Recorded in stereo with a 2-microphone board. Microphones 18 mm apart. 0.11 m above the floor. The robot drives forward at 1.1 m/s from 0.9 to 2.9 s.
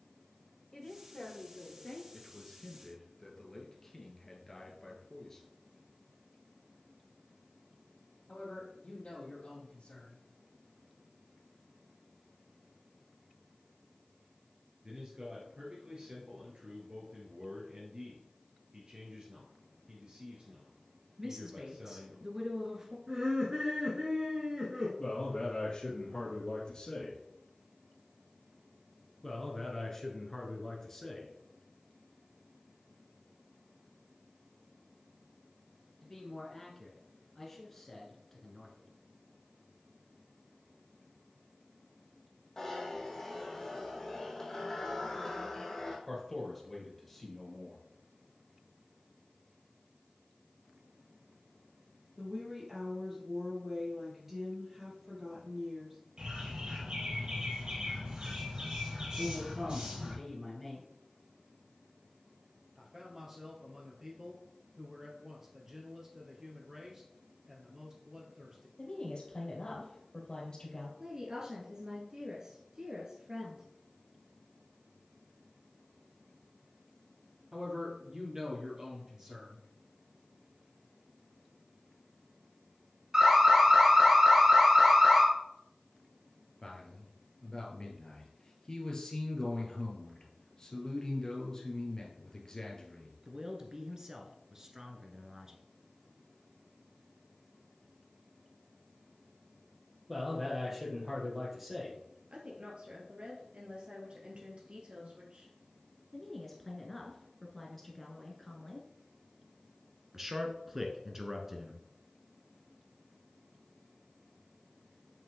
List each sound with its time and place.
0.7 s a woman speaking: 25° left (ahead or behind), 3 m; by 2.0 s 35° left (ahead or behind), 2 m
2.1 s a man speaking: 30° left (ahead or behind), 1.5 m; by 5.5 s 25° left (ahead or behind), 1.9 m
8.3 s a man speaking: 65° left (ahead or behind), 3 m
14.8 s a man speaking: 40° right (ahead or behind), 2 m
21.2 s a woman speaking: 20° right (ahead or behind), 1.6 m
23.1 s laughter: 30° right (ahead or behind), 1.6 m
25.0 s a man speaking: 35° left (ahead or behind), 2 m
29.2 s a man speaking: 20° left (ahead or behind), 1.8 m
36.0 s a man speaking: 15° left (ahead or behind), 1.8 m
42.6 s a zipper: 20° left (ahead or behind), 2.5 m
46.1 s a man speaking: 5° left (ahead or behind), 3 m
52.2 s a woman speaking: 20° right (ahead or behind), 4 m
56.2 s a bird: 50° right (ahead or behind), 3.5 m
59.2 s a man speaking: 5° left (ahead or behind), 3 m
62.8 s a man speaking: 20° right (ahead or behind), 2 m
68.8 s a woman speaking: 40° left (ahead or behind), 3 m
71.0 s a woman speaking: 30° right (ahead or behind), 1.7 m
77.5 s a man speaking: 30° right (ahead or behind), 3 m
83.1 s an alarm: 20° right (ahead or behind), 1.8 m
86.6 s a man speaking: 30° left (ahead or behind), 2 m
93.2 s a man speaking: 25° right (ahead or behind), 1.2 m
100.1 s a man speaking: 10° right (ahead or behind), 3 m
102.3 s a woman speaking: 60° right (ahead or behind), 2.5 m
106.1 s a woman speaking: 10° left (ahead or behind), 1.2 m
110.1 s a man speaking: 15° right (ahead or behind), 1.1 m